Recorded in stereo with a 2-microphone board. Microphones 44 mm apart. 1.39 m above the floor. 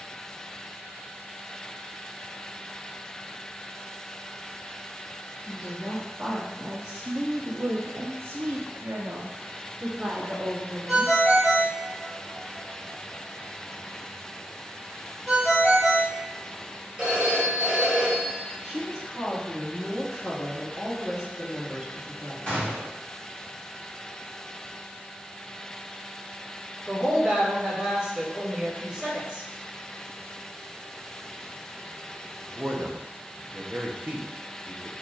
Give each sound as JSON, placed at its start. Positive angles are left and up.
{"t": 5.5, "sound": "a woman speaking", "side_deg": -5, "distance_m": 1.4}
{"t": 10.9, "sound": "a ringtone", "side_deg": 0, "distance_m": 1.6}
{"t": 17.0, "sound": "a phone ringing", "side_deg": -15, "distance_m": 2.5}
{"t": 18.6, "sound": "a woman speaking", "side_deg": -5, "distance_m": 2.0}
{"t": 22.5, "sound": "a gunshot", "side_deg": 20, "distance_m": 2.0}
{"t": 26.9, "sound": "a woman speaking", "side_deg": -20, "distance_m": 2.0}
{"t": 32.4, "sound": "a man speaking", "side_deg": -25, "distance_m": 0.7}